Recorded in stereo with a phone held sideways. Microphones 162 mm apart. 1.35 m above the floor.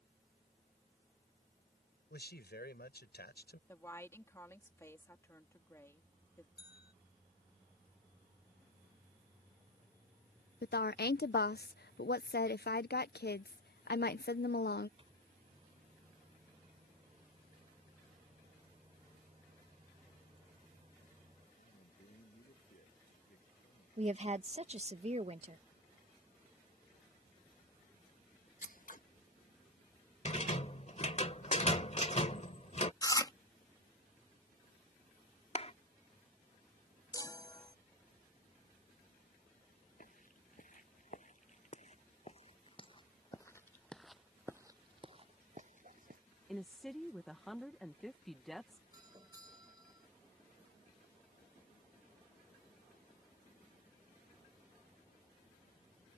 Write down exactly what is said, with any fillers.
Was she very much attached to me? The white in Carling's face had turned to grey. With our ain't a boss, but what said if I'd got kids, I might send them along. We have had such a severe winter. In a city with one hundred fifty deaths,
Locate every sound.
2.1 s a man speaking: 85° left
3.7 s a woman speaking: 15° left (ahead or behind)
6.6 s a bell: 90° left
10.6 s a woman speaking: 80° left
15.0 s a microwave: 35° right (ahead or behind)
21.6 s a man speaking: 55° left (ahead or behind)
24.0 s a woman speaking: 40° right (ahead or behind)
28.6 s scissors: 60° left (ahead or behind)
30.2 s a rattle: 45° left (ahead or behind)
33.0 s chewing: 20° left (ahead or behind)
35.5 s a clap: 45° left (ahead or behind)
37.1 s a chime: 20° left (ahead or behind)
40.0 s footsteps: 60° left (ahead or behind); by 46.2 s 60° right (ahead or behind)
46.5 s a woman speaking: centre (ahead or behind)
48.9 s a doorbell: 25° right (ahead or behind)